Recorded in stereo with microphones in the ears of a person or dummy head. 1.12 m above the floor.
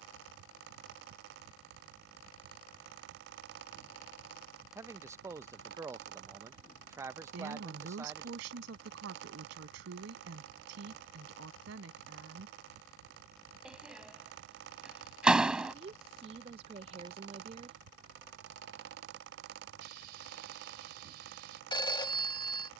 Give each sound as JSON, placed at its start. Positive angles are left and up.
{"t": 4.8, "sound": "a man speaking", "side_deg": -15}
{"t": 7.3, "sound": "a woman speaking", "side_deg": -70}
{"t": 13.7, "sound": "a door slam", "side_deg": -5}
{"t": 15.7, "sound": "a woman speaking", "side_deg": -35}
{"t": 19.8, "sound": "a hiss", "side_deg": -60}
{"t": 21.7, "sound": "a phone ringing", "side_deg": 20}